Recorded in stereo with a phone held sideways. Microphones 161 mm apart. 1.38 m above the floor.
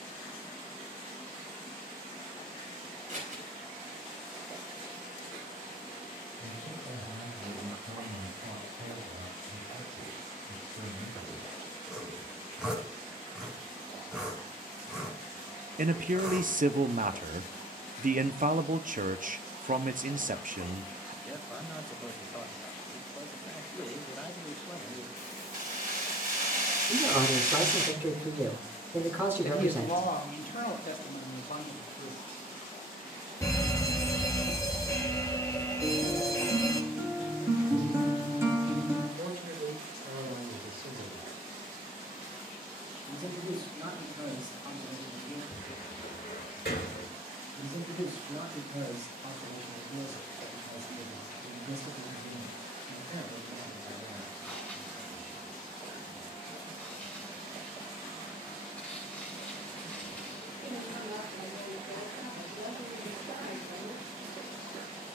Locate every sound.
3.1 s scissors: 55° right (ahead or behind), 6 m
6.4 s a man speaking: 70° right (ahead or behind), 6.5 m
11.9 s sawing: 5° right (ahead or behind), 4 m
15.8 s a man speaking: 55° right (ahead or behind), 0.8 m
21.2 s a man speaking: 5° left (ahead or behind), 1.4 m
25.2 s keys jangling: 60° right (ahead or behind), 4.5 m
26.9 s a man speaking: 15° right (ahead or behind), 5.5 m
29.4 s a woman speaking: 60° left (ahead or behind), 1.3 m
33.4 s an alarm: 20° left (ahead or behind), 1.5 m
35.8 s a guitar: 15° right (ahead or behind), 6 m
39.2 s a man speaking: 70° right (ahead or behind), 2 m
43.1 s a man speaking: 30° right (ahead or behind), 6 m
45.5 s a cupboard door: 90° left, 2 m
47.6 s a man speaking: 45° right (ahead or behind), 5.5 m
54.4 s breathing: 10° left (ahead or behind), 6 m
60.6 s a woman speaking: 80° right, 8.5 m